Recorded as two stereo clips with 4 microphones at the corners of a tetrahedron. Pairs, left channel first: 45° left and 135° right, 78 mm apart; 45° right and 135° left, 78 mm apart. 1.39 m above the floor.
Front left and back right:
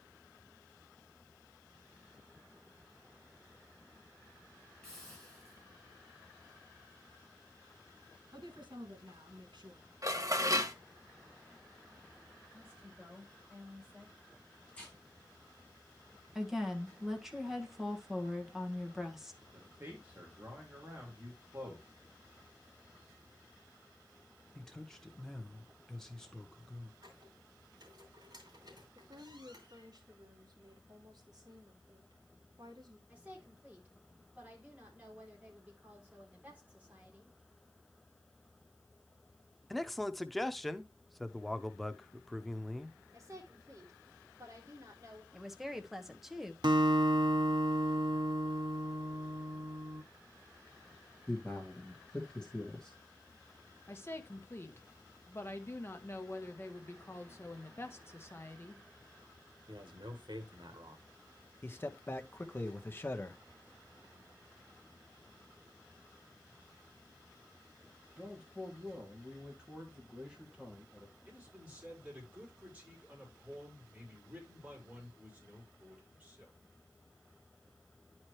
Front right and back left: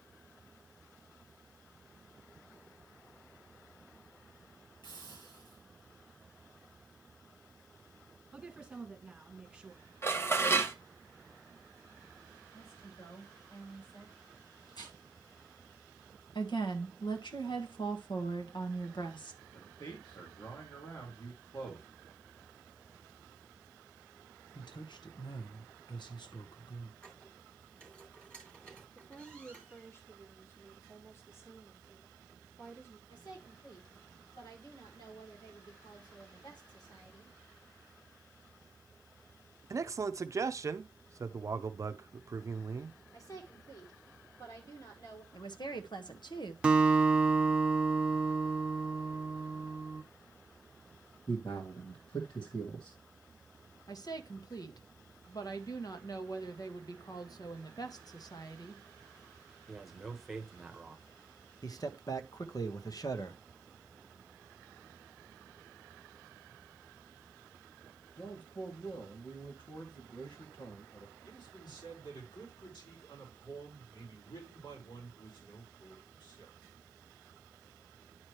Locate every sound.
4.8 s a hiss: 35° right, 7 m
8.3 s a woman speaking: 145° right, 2 m
10.0 s dishes clattering: 100° right, 0.8 m
12.5 s a woman speaking: 55° right, 7 m
14.7 s tearing paper: 30° right, 6 m
16.4 s a woman speaking: 45° right, 1.6 m
19.5 s a man speaking: 70° right, 2.5 m
24.6 s a man speaking: 35° right, 1.0 m
27.0 s a squeak: 120° right, 2.5 m
28.9 s a woman speaking: 105° right, 2.5 m
33.1 s a woman speaking: 60° right, 3.5 m
39.7 s a man speaking: 135° left, 0.5 m
43.1 s a woman speaking: 90° right, 3 m
45.3 s a woman speaking: 45° right, 1.0 m
46.6 s a guitar: 150° right, 0.8 m
51.3 s a man speaking: 35° right, 1.4 m
53.9 s a woman speaking: 10° right, 1.0 m
59.7 s a man speaking: 135° right, 1.5 m
61.6 s a man speaking: 15° right, 0.9 m
68.2 s a man speaking: 55° right, 2.5 m
71.3 s a man speaking: 60° right, 5 m